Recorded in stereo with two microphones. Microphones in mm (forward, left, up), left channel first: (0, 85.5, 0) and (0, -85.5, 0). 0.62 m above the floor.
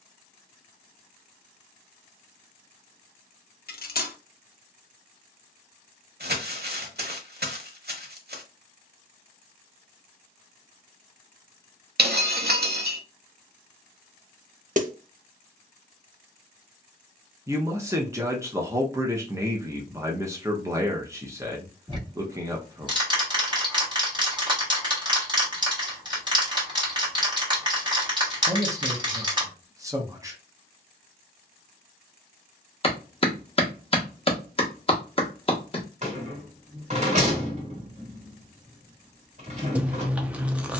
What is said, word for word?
You mustn't judge the whole British Navy by Mister Blair, she said, looking up from... Honest Navy helped her so much.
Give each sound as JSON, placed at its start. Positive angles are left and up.
{"t": 3.7, "sound": "cutlery clinking", "side_deg": 65, "distance_m": 0.6}
{"t": 6.2, "sound": "crumpling", "side_deg": -70, "distance_m": 0.8}
{"t": 12.0, "sound": "breaking glass", "side_deg": -70, "distance_m": 0.8}
{"t": 14.8, "sound": "a snare drum", "side_deg": -50, "distance_m": 0.6}
{"t": 17.5, "sound": "a man speaking", "side_deg": -15, "distance_m": 0.6}
{"t": 21.9, "sound": "ticking", "side_deg": -25, "distance_m": 1.4}
{"t": 28.4, "sound": "a man speaking", "side_deg": -20, "distance_m": 0.7}
{"t": 32.8, "sound": "a clap", "side_deg": 35, "distance_m": 1.1}
{"t": 36.0, "sound": "a rattle", "side_deg": -45, "distance_m": 1.2}
{"t": 39.8, "sound": "chewing", "side_deg": -5, "distance_m": 0.5}